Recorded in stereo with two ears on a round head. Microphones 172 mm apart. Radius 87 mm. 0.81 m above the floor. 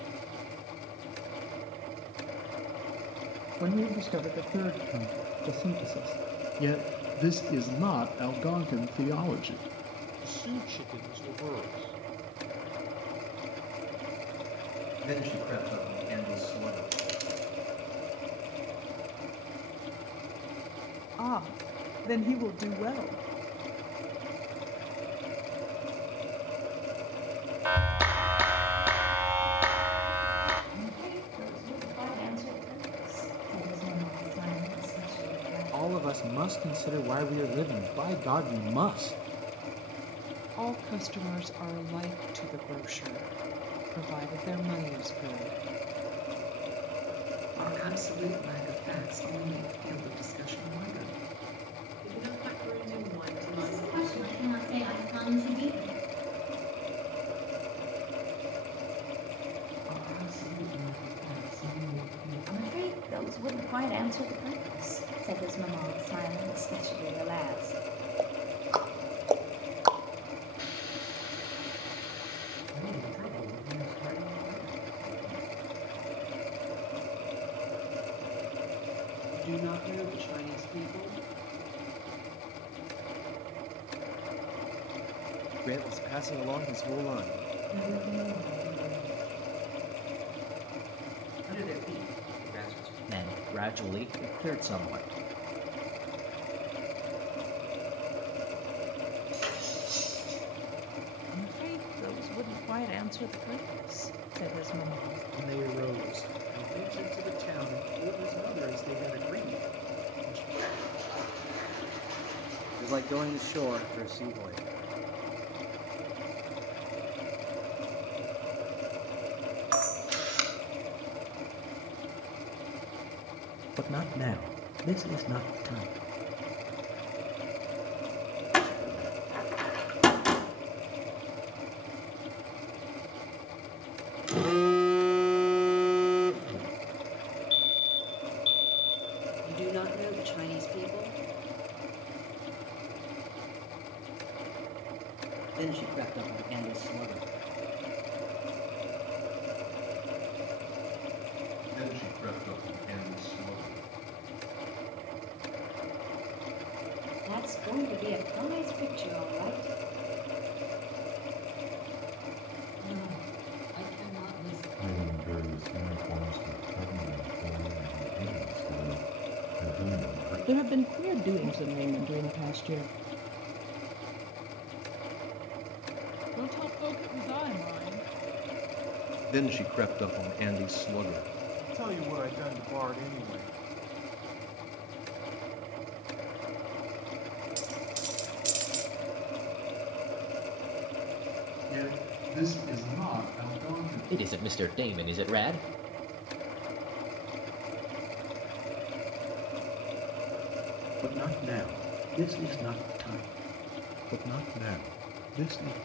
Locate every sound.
3.6 s a man speaking: 20° right (ahead or behind), 0.6 m
6.6 s a man speaking: 25° left (ahead or behind), 0.7 m
10.2 s a man speaking: 25° right (ahead or behind), 0.6 m
15.0 s a man speaking: 45° left (ahead or behind), 5 m
16.9 s a dropped coin: 55° right (ahead or behind), 1.4 m
21.2 s a woman speaking: 15° left (ahead or behind), 0.9 m
27.6 s a clap: 10° right (ahead or behind), 1.2 m
30.7 s a woman speaking: 20° right (ahead or behind), 5 m
35.7 s a man speaking: 25° right (ahead or behind), 0.6 m
40.6 s a woman speaking: centre (ahead or behind), 1.0 m
47.6 s a woman speaking: 65° right (ahead or behind), 1.5 m
52.0 s a woman speaking: 75° right (ahead or behind), 2.5 m
53.5 s a woman speaking: 40° right (ahead or behind), 6 m
59.9 s a woman speaking: 85° right, 6 m
62.5 s a woman speaking: 15° right (ahead or behind), 1.9 m
68.2 s ticking: 20° right (ahead or behind), 0.6 m
70.6 s a hiss: 20° left (ahead or behind), 2 m
72.7 s a man speaking: 85° right, 5 m
79.3 s a woman speaking: 40° left (ahead or behind), 1.5 m
85.7 s a man speaking: 15° left (ahead or behind), 0.6 m
87.7 s a woman speaking: 25° right (ahead or behind), 7.5 m
91.5 s a man speaking: centre (ahead or behind), 5.5 m
93.1 s a man speaking: 10° right (ahead or behind), 0.9 m
99.3 s cutlery clinking: 65° right (ahead or behind), 5.5 m
101.3 s a woman speaking: 55° left (ahead or behind), 0.7 m
105.3 s a man speaking: 65° right (ahead or behind), 1.5 m
110.5 s a splash: 30° right (ahead or behind), 6.5 m
112.8 s a man speaking: 20° right (ahead or behind), 0.9 m
119.7 s a camera shutter: 65° right (ahead or behind), 2 m
123.8 s a man speaking: 15° left (ahead or behind), 0.8 m
128.5 s a door slam: 5° left (ahead or behind), 1.6 m
134.3 s a phone buzzing: 5° right (ahead or behind), 0.5 m
137.5 s a fire alarm: 25° left (ahead or behind), 1.7 m
139.4 s a woman speaking: 30° left (ahead or behind), 1.4 m
145.6 s a man speaking: 35° right (ahead or behind), 1.5 m
151.7 s a man speaking: 45° left (ahead or behind), 5.5 m
157.3 s a woman speaking: 30° right (ahead or behind), 2 m
162.8 s a woman speaking: 35° left (ahead or behind), 3 m
164.8 s a man speaking: 15° left (ahead or behind), 2 m
170.5 s a woman speaking: 35° right (ahead or behind), 0.6 m
176.4 s a woman speaking: 30° left (ahead or behind), 0.6 m
179.3 s a man speaking: 45° left (ahead or behind), 0.8 m
181.6 s a man speaking: 15° right (ahead or behind), 1.3 m
187.6 s a dropped coin: 45° right (ahead or behind), 1.0 m
191.7 s a man speaking: 20° right (ahead or behind), 5 m
194.1 s a man speaking: 25° right (ahead or behind), 0.8 m
201.0 s a man speaking: 5° right (ahead or behind), 1.5 m
204.1 s a man speaking: 45° left (ahead or behind), 0.5 m